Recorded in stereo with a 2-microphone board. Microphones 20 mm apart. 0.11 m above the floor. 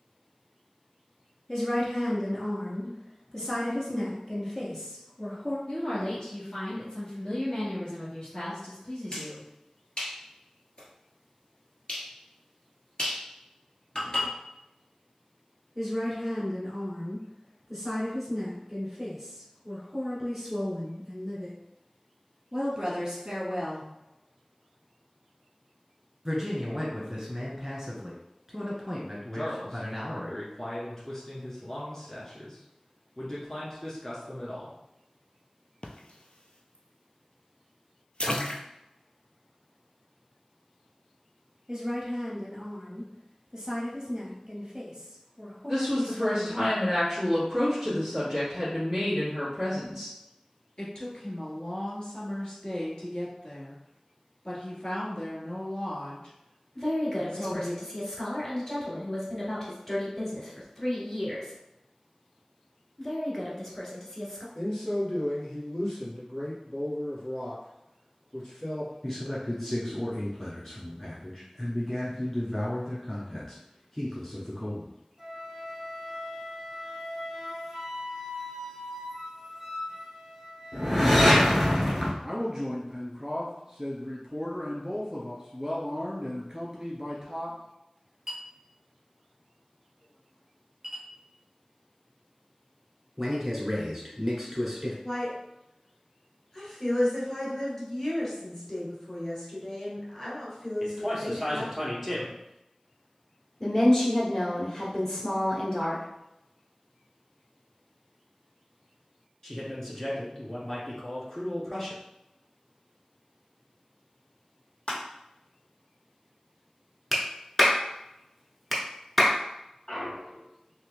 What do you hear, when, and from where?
1.5 s a woman speaking: 35° left (ahead or behind), 1.7 m
5.7 s a woman speaking: 40° left (ahead or behind), 1.5 m
9.1 s a finger snap: 50° left (ahead or behind), 2.0 m
13.9 s dishes clattering: 45° left (ahead or behind), 1.3 m
15.8 s a woman speaking: 5° right (ahead or behind), 1.3 m
22.5 s a woman speaking: 30° right (ahead or behind), 1.8 m
26.2 s a man speaking: 25° right (ahead or behind), 1.4 m
29.3 s a man speaking: 20° left (ahead or behind), 1.1 m
35.8 s a splash: 65° left (ahead or behind), 0.5 m
41.7 s a woman speaking: 25° right (ahead or behind), 1.6 m
45.7 s a woman speaking: 10° left (ahead or behind), 1.6 m
50.8 s a woman speaking: 45° left (ahead or behind), 1.5 m
56.8 s a woman speaking: 25° left (ahead or behind), 1.7 m
63.0 s a woman speaking: 15° left (ahead or behind), 1.2 m
64.5 s a man speaking: 35° left (ahead or behind), 1.8 m
69.0 s a man speaking: 10° left (ahead or behind), 1.1 m
75.2 s a flute: 15° right (ahead or behind), 0.9 m
80.7 s a whoosh: 5° left (ahead or behind), 1.2 m
82.2 s a man speaking: 35° right (ahead or behind), 1.7 m
88.3 s a clink: 15° right (ahead or behind), 1.3 m
93.2 s a man speaking: centre (ahead or behind), 1.2 m
95.0 s a woman speaking: 20° left (ahead or behind), 1.6 m
100.8 s a man speaking: 5° left (ahead or behind), 1.9 m
103.6 s a woman speaking: 20° left (ahead or behind), 1.4 m
109.4 s a man speaking: 20° left (ahead or behind), 1.4 m
114.9 s crushing: 65° left (ahead or behind), 1.7 m
117.1 s a clap: 5° right (ahead or behind), 0.9 m
119.9 s a clunk: 65° left (ahead or behind), 1.2 m